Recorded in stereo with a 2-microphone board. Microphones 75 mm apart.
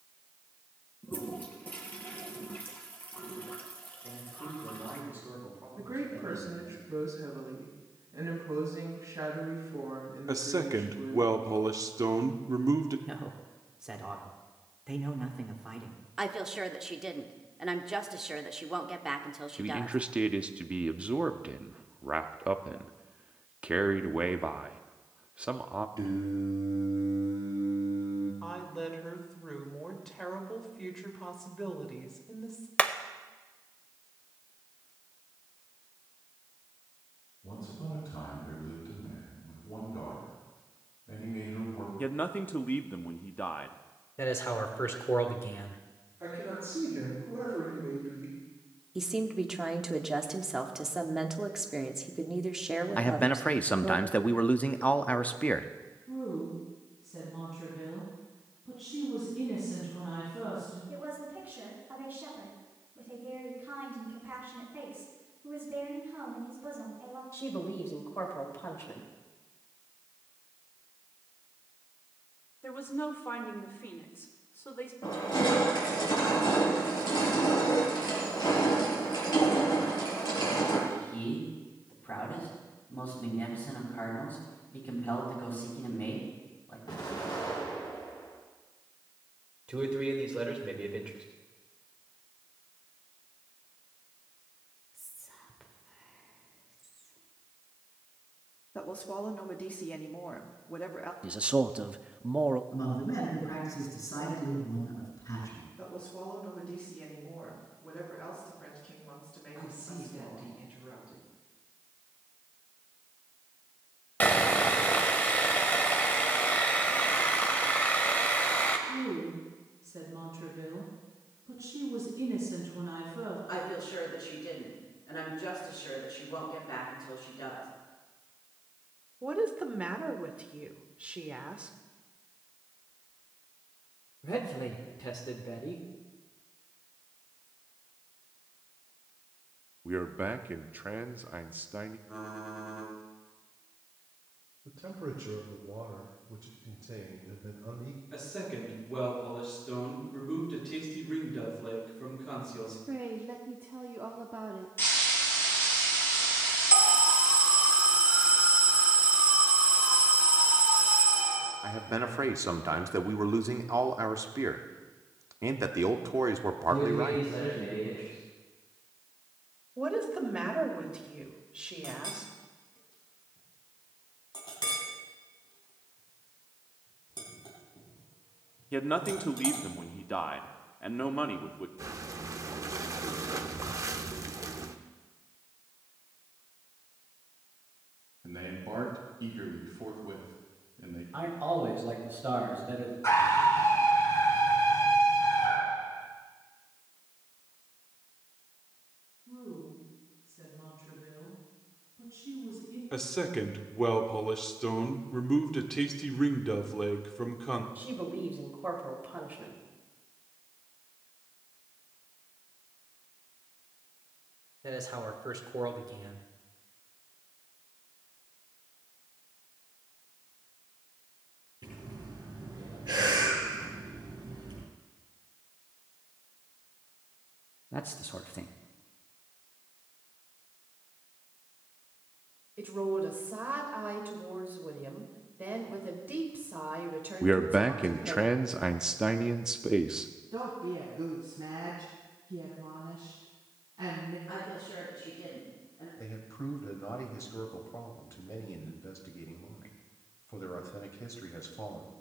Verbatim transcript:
And who remind historical The great personage rose heavily, an imposing, shadowy form in the A second well-polished stone removed it. No, said Otto. They know nothing of fighting. I feel sure that she didn't, and I'm just as sure that she won't get back until she to does. To be interested is to be absorbed in, wrapped up in, carried away by some op- I led her through more terrible future possibilities in this. Once upon a time there lived a man with one daughter, and he made her work. He had nothing to leave them when he died. That is how our first quarrel began. I cannot see him, whoever he may be. He seemed to be trying to adjust himself to some mental experience he could neither share with I have others, been afraid sometimes that we were losing all our spirit. True, said Montraville, but she was innocent when I first... It was the picture of a shepherd, with a very kind and compassionate face, who was bearing home in his bosom a large... She believed in corporal punishment. There was no finding the phoenix, so they... He, the proudest, most magnificent of cardinals, be compelled to go seeking a mate like that. Two or three of these letters may be of interest. That will swallow no Medici anymore, whatever else. Is a sort of moral. Among the men who practices decidedly a moment of passion. That will swallow no Medici anymore, whatever else the French king wants to make him see. Dandy interrupted. True, said Montraville, but she was innocent when I first. I feel sure that she didn't, and I'm just as sure that she won't get back until she does. What is the matter with you? She asked. Dreadfully, tested Betty. We are back in Trans-Einstein. The temperature of the water which it contained had been unequal. A second well-polished stone removed a tasty ringdove leg from Conseil's. Pray, let me tell you all about it. I have been afraid sometimes that we were losing all our spirit, and that the old Tories were partly right. What is the matter with you? She asked. He had nothing to leave them when he died, and no money with which... And they embarked eagerly forthwith. And they aren't always like the stars that are... True, said Montraville, but she was in... A second well-polished stone removed a tasty ringdove leg from Con... She believes in corporal punishment. That is how our first quarrel began. That's the sort of thing. It rolled a sad eye towards William, then with a deep sigh returned. We are back in Trans-Einsteinian space. Don't be a goose, Madge, he admonished. And I feel sure that she didn't. They have proved a knotty historical problem to many in investigating mind, for their authentic history has fallen.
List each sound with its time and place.
1.0 s a toilet flushing: 25° left (ahead or behind), 2.5 m
4.0 s a man speaking: 25° right (ahead or behind), 6 m
5.8 s a woman speaking: 50° right (ahead or behind), 4.5 m
10.3 s a man speaking: 50° right (ahead or behind), 0.9 m
13.1 s a man speaking: 10° right (ahead or behind), 1.9 m
16.2 s a woman speaking: 5° right (ahead or behind), 1.1 m
19.6 s a man speaking: 15° right (ahead or behind), 0.6 m
26.0 s singing: 65° right (ahead or behind), 3.5 m
28.4 s a woman speaking: 5° left (ahead or behind), 2 m
32.8 s hammering: 20° left (ahead or behind), 0.6 m
37.4 s a man speaking: 65° left (ahead or behind), 7.5 m
42.0 s a man speaking: 20° left (ahead or behind), 0.6 m
44.2 s a man speaking: 35° left (ahead or behind), 1.5 m
46.2 s a man speaking: 35° right (ahead or behind), 8.5 m
49.0 s a woman speaking: 5° right (ahead or behind), 1.2 m
53.0 s a man speaking: 20° left (ahead or behind), 0.6 m
56.1 s a woman speaking: centre (ahead or behind), 5.5 m
60.9 s a woman speaking: 25° right (ahead or behind), 6 m
67.3 s a woman speaking: 40° left (ahead or behind), 3 m
72.6 s a woman speaking: 30° left (ahead or behind), 1.8 m
75.0 s crushing: 90° left, 5 m
80.9 s a man speaking: 35° left (ahead or behind), 4 m
86.9 s an explosion: 80° left, 5.5 m
89.7 s a man speaking: 15° right (ahead or behind), 2.5 m
94.9 s whispering: centre (ahead or behind), 2.5 m
98.8 s a woman speaking: 20° left (ahead or behind), 1.1 m
101.2 s a man speaking: 15° right (ahead or behind), 0.6 m
102.7 s a man speaking: 55° left (ahead or behind), 8 m
105.8 s a woman speaking: 15° left (ahead or behind), 7 m
109.5 s a woman speaking: 15° right (ahead or behind), 9 m
114.2 s sawing: 25° left (ahead or behind), 1.3 m
118.9 s a woman speaking: 45° right (ahead or behind), 7.5 m
123.5 s a woman speaking: 65° left (ahead or behind), 7.5 m
129.2 s a woman speaking: 15° right (ahead or behind), 1.3 m
134.2 s a man speaking: 60° left (ahead or behind), 1.8 m
139.8 s a man speaking: 25° right (ahead or behind), 0.7 m
142.1 s typing on a keyboard: 10° right (ahead or behind), 3.5 m
144.7 s a man speaking: 65° right (ahead or behind), 1.9 m
148.1 s a man speaking: 5° left (ahead or behind), 8 m
152.9 s a woman speaking: 30° right (ahead or behind), 1.1 m
154.8 s frying: 30° left (ahead or behind), 8 m
156.7 s an alarm: 20° right (ahead or behind), 1.9 m
161.6 s a man speaking: 50° right (ahead or behind), 1.0 m
166.7 s a man speaking: 60° left (ahead or behind), 4 m
169.8 s a woman speaking: 15° right (ahead or behind), 2.5 m
171.8 s a clink: 70° left (ahead or behind), 3 m
178.7 s a man speaking: 15° left (ahead or behind), 1.0 m
181.8 s breathing: 50° right (ahead or behind), 0.7 m
188.2 s a man speaking: 70° right (ahead or behind), 4 m
191.1 s a man speaking: 30° right (ahead or behind), 3.5 m
193.0 s a scream: 45° left (ahead or behind), 5 m
199.3 s a woman speaking: 40° right (ahead or behind), 8.5 m
202.9 s a man speaking: 5° left (ahead or behind), 1.3 m
207.8 s a woman speaking: 25° right (ahead or behind), 3 m
214.6 s a man speaking: 65° right (ahead or behind), 1.6 m
221.6 s breathing: 85° right, 6.5 m
227.7 s a man speaking: 25° left (ahead or behind), 0.7 m
232.6 s a woman speaking: 25° right (ahead or behind), 3 m
237.2 s a man speaking: 10° right (ahead or behind), 0.6 m
240.3 s a woman speaking: 80° right, 4 m
244.3 s a woman speaking: 70° left (ahead or behind), 6.5 m
246.0 s a man speaking: 45° left (ahead or behind), 2.5 m